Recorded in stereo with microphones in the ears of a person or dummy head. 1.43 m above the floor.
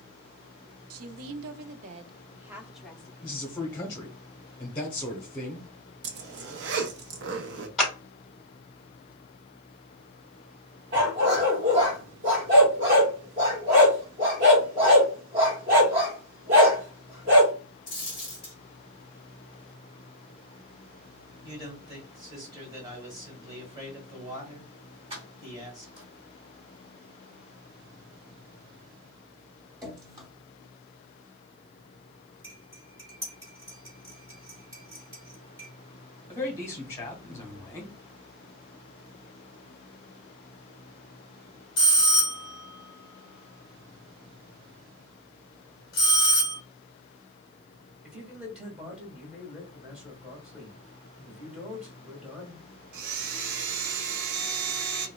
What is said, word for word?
She leaned over the bed, half dressed. This is a free country, and that sort of thing. You don't think, sister, that I was simply afraid of the water? He asked. A very decent chap in his own way. If you can lick Ted Barton, you may lick Professor Foxley. If you don't, we're done.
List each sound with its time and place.
0.9 s a woman speaking: 80° right, 0.7 m; by 3.1 s 5° left (ahead or behind), 0.9 m
3.2 s a man speaking: 20° left (ahead or behind), 0.9 m
6.0 s a zipper: 65° right (ahead or behind), 0.6 m
7.8 s a clap: 5° left (ahead or behind), 1.5 m
10.9 s a dog barking: 20° right (ahead or behind), 1.1 m
17.9 s a dropped coin: 5° right (ahead or behind), 0.7 m
21.4 s a man speaking: 25° right (ahead or behind), 1.9 m
25.1 s keys jangling: 30° right (ahead or behind), 2.0 m
29.8 s dripping: 20° right (ahead or behind), 2 m
32.4 s cutlery clinking: 20° right (ahead or behind), 1.5 m
36.3 s a man speaking: 15° left (ahead or behind), 1.5 m
41.8 s a bell: 15° left (ahead or behind), 0.8 m
48.0 s a man speaking: 5° right (ahead or behind), 1.9 m
52.9 s a blender: 65° right (ahead or behind), 0.7 m